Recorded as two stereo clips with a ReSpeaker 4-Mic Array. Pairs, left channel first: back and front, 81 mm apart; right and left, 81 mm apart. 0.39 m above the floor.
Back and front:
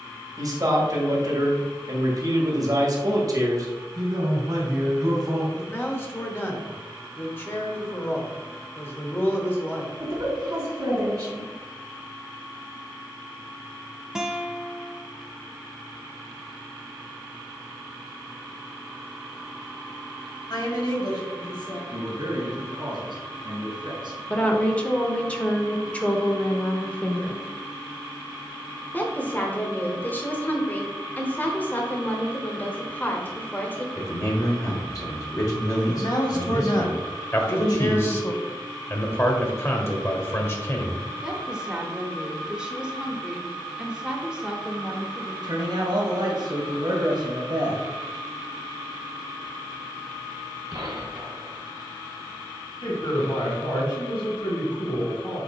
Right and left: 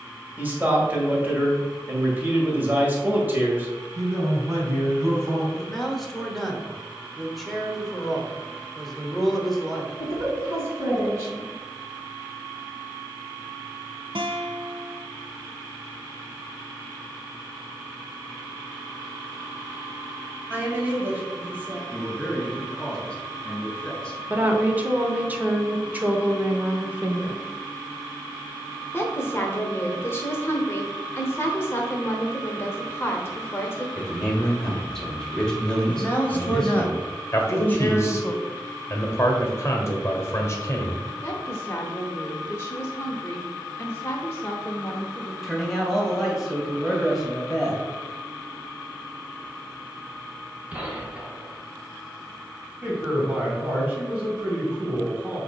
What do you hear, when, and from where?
0.4 s a man speaking: 25° left, 1.7 m
4.0 s a man speaking: 35° left, 3 m
5.5 s a man speaking: straight behind, 1.1 m
10.0 s a woman speaking: 40° left, 2.5 m
14.2 s a guitar: 80° left, 0.7 m
20.5 s a woman speaking: 160° left, 2.5 m
21.9 s a man speaking: 10° right, 2.5 m
24.3 s a woman speaking: 125° left, 0.8 m
28.9 s a woman speaking: 125° right, 1.1 m
34.0 s a man speaking: 170° right, 1.3 m
35.9 s a man speaking: 155° right, 1.4 m
37.3 s a man speaking: 135° right, 1.4 m
41.2 s a woman speaking: 70° right, 0.9 m
45.4 s a man speaking: straight ahead, 2 m
50.7 s a gunshot: 20° left, 1.3 m
52.8 s a man speaking: 165° left, 3 m